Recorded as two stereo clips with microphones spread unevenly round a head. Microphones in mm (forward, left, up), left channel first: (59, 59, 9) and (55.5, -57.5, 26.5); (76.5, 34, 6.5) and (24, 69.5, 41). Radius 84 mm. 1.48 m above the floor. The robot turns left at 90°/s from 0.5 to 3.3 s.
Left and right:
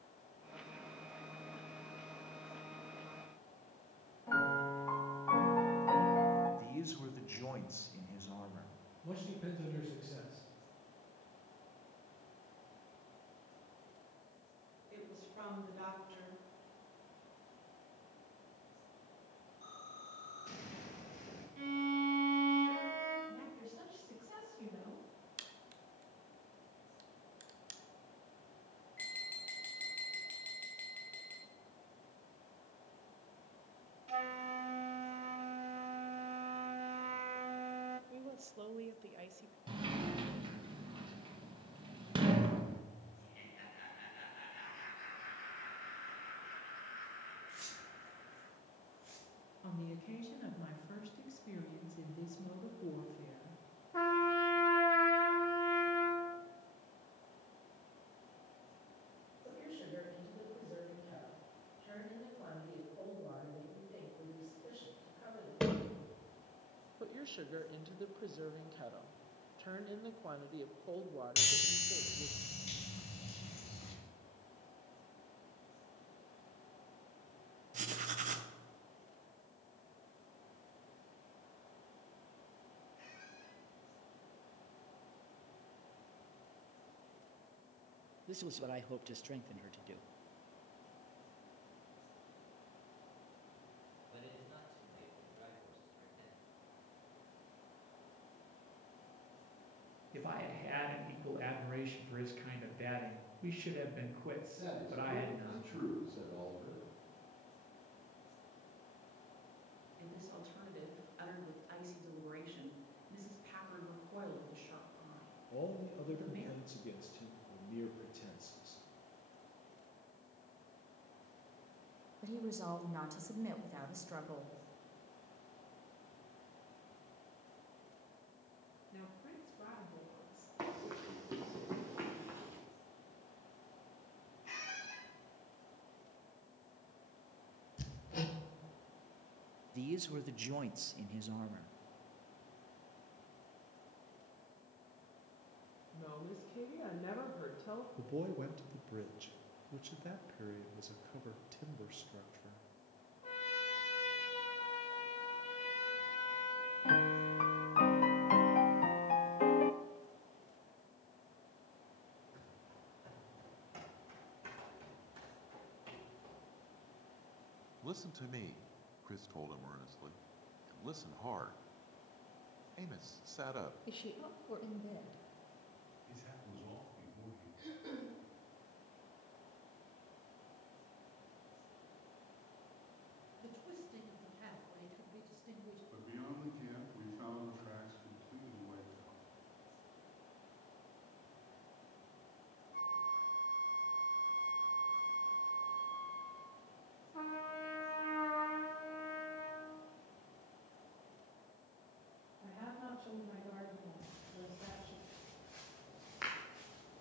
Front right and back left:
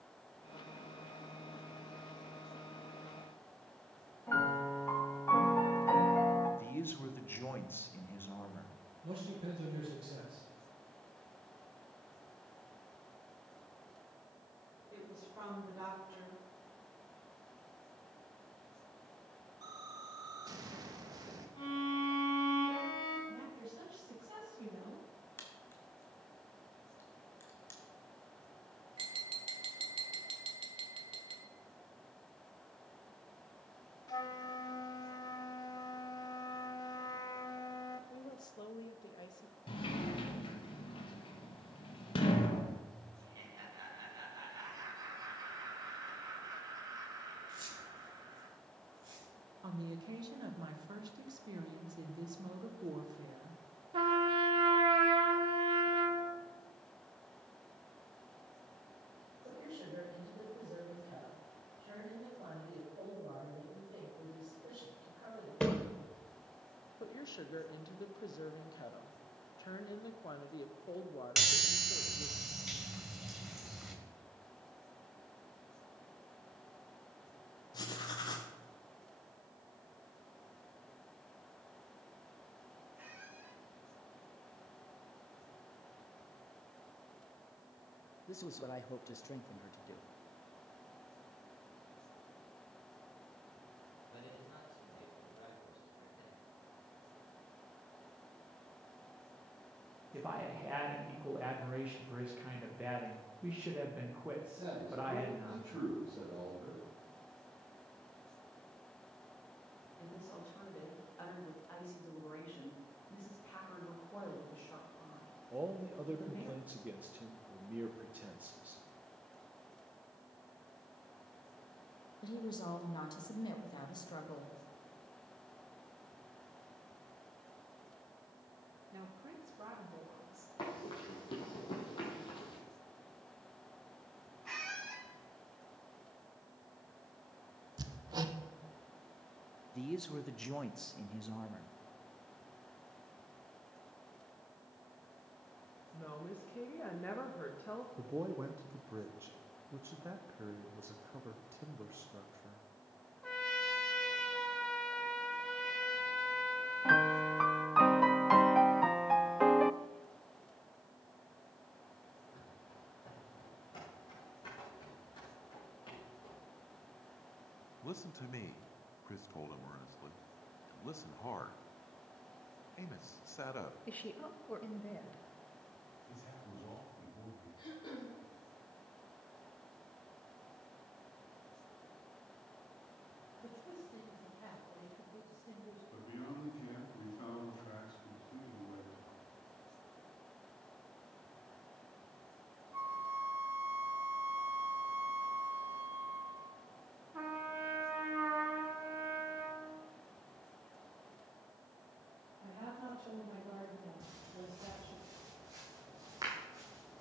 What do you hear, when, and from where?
4.3 s a piano: 20° left, 3 m
6.6 s a man speaking: 20° left, 1.5 m
9.0 s a man speaking: 170° left, 1.9 m
14.9 s a woman speaking: 140° right, 5.5 m
19.6 s an explosion: 140° left, 1.5 m
21.6 s a violin: 100° right, 3.5 m
23.3 s a woman speaking: 160° right, 6.5 m
25.4 s a crack: 85° right, 1.1 m
29.0 s tapping: 165° left, 1.2 m
34.1 s a flute: 50° right, 0.6 m
38.1 s a woman speaking: 60° right, 0.8 m
39.7 s a sliding door: 55° right, 1.1 m
43.2 s laughter: 120° left, 3 m
47.5 s keys jangling: straight behind, 5 m
49.6 s a woman speaking: 125° left, 1.5 m
53.9 s a trumpet: 155° left, 1.1 m
59.4 s a woman speaking: 175° left, 5.5 m
65.6 s a thud: 175° right, 1.3 m
67.0 s a woman speaking: 35° right, 1.0 m
71.4 s a chime: 115° left, 1.5 m
77.7 s writing: 75° right, 1.0 m
83.0 s a squeak: 90° left, 2 m
88.3 s a man speaking: 65° right, 0.5 m
94.1 s a man speaking: 60° right, 5 m
100.1 s a man speaking: 130° right, 1.8 m
104.6 s a man speaking: 140° right, 7.5 m
110.0 s a woman speaking: 110° right, 2.5 m
115.5 s a man speaking: 85° left, 1.0 m
122.2 s a woman speaking: 25° right, 1.9 m
128.9 s a woman speaking: 110° left, 1.7 m
130.6 s running footsteps: 40° right, 4 m; by 132.6 s 30° right, 2.5 m
134.4 s a squeak: 60° left, 3 m
137.8 s hammering: 125° left, 0.9 m
139.7 s a man speaking: 100° right, 0.6 m
145.9 s a woman speaking: 40° left, 1.3 m
148.0 s a man speaking: 140° right, 0.8 m
153.2 s a trumpet: 50° left, 1.6 m
156.8 s a piano: 60° left, 0.6 m
162.3 s running footsteps: 75° right, 4.5 m; by 166.4 s 45° right, 5.5 m
167.8 s a man speaking: 30° right, 0.7 m
173.9 s a woman speaking: 35° left, 1.6 m
176.1 s a man speaking: 90° right, 2.5 m
177.6 s throat clearing: 35° right, 5 m
183.4 s a man speaking: 105° right, 2 m
185.9 s a man speaking: 35° right, 3.5 m
192.7 s a flute: 120° left, 0.7 m
197.1 s a trumpet: 155° left, 1.5 m
202.4 s a woman speaking: 165° right, 4.5 m
204.0 s footsteps: 165° left, 4.5 m; by 207.0 s 170° right, 3.5 m